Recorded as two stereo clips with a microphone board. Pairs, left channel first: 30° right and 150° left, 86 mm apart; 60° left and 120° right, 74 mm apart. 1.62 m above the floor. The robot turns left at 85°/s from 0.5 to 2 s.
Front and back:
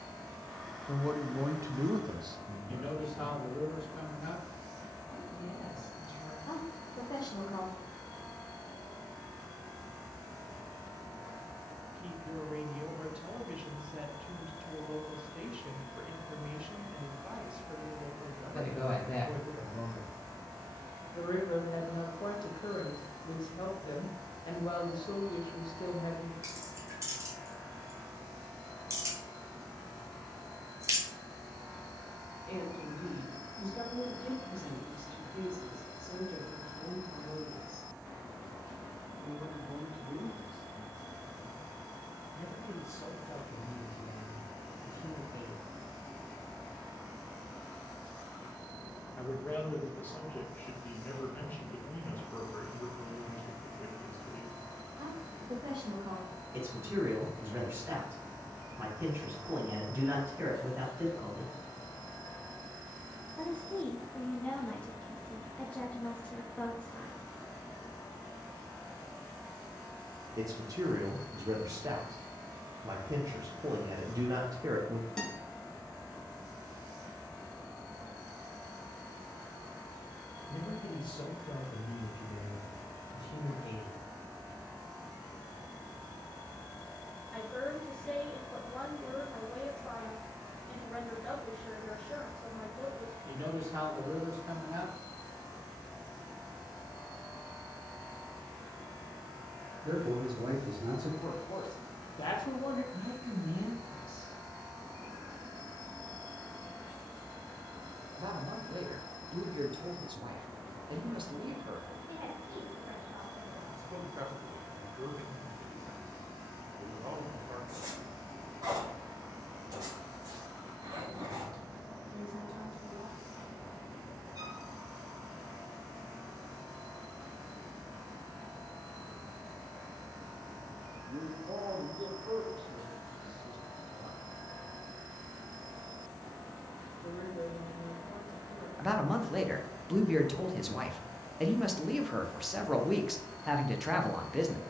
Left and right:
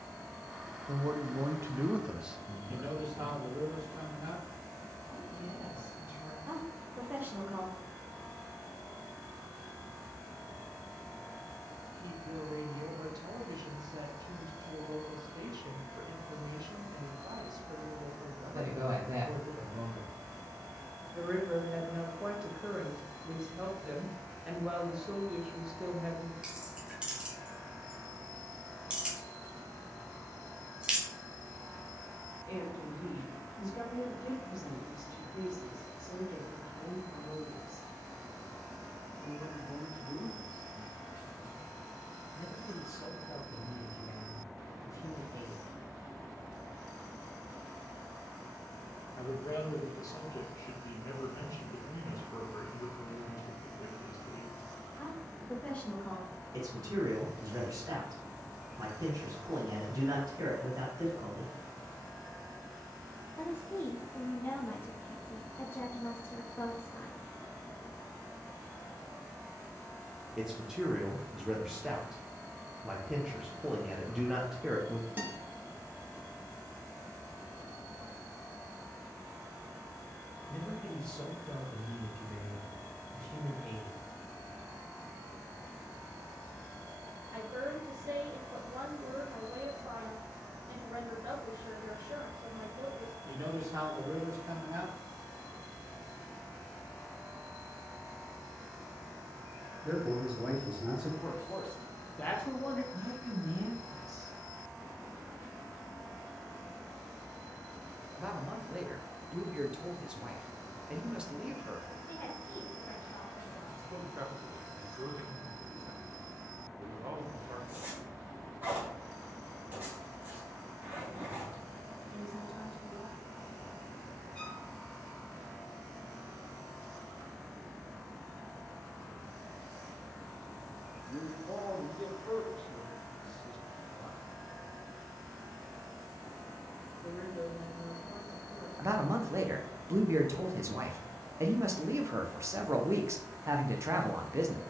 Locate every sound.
0.9 s a man speaking: 100° right, 0.6 m; by 3.5 s 165° left, 0.6 m
2.7 s a man speaking: 115° right, 1.9 m
5.1 s a woman speaking: 60° right, 1.6 m
6.5 s a woman speaking: 60° right, 1.0 m
11.9 s a woman speaking: 135° right, 0.8 m
18.5 s a man speaking: 100° right, 0.9 m
21.1 s a woman speaking: 45° right, 1.2 m
26.4 s keys jangling: 170° left, 1.0 m
32.5 s a woman speaking: 45° left, 1.7 m
39.2 s a man speaking: 125° left, 1.9 m
42.4 s a man speaking: 20° left, 1.0 m
49.2 s a man speaking: 35° left, 1.3 m
55.0 s a woman speaking: 130° left, 1.7 m
56.5 s a man speaking: 150° right, 2.5 m
63.4 s a woman speaking: 35° left, 0.6 m
70.4 s a man speaking: 160° left, 0.7 m
75.2 s a guitar: 105° right, 1.0 m
80.5 s a man speaking: 20° right, 1.0 m
87.3 s a woman speaking: 110° right, 1.7 m
93.2 s a man speaking: 160° right, 1.9 m
99.8 s a man speaking: 160° left, 1.0 m
101.2 s a man speaking: 10° right, 0.6 m
102.9 s a woman speaking: 160° right, 2.5 m
108.2 s a man speaking: 160° left, 0.9 m
112.1 s a woman speaking: 110° left, 1.0 m
113.7 s a man speaking: 165° right, 0.9 m
117.7 s a zipper: straight behind, 1.6 m
122.1 s a woman speaking: 145° left, 2.0 m
124.3 s a violin: 130° left, 2.5 m
131.1 s a man speaking: 140° left, 0.9 m
137.0 s a woman speaking: 10° right, 0.8 m
138.8 s a man speaking: 125° right, 0.6 m